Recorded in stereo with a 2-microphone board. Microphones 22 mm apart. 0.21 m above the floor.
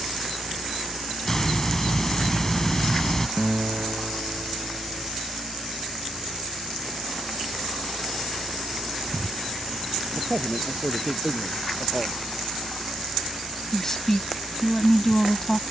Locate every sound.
1.2 s a hiss: 20° left (ahead or behind)
3.4 s a guitar: 45° right (ahead or behind)
10.1 s a man speaking: 55° right (ahead or behind)
13.7 s a woman speaking: 25° left (ahead or behind)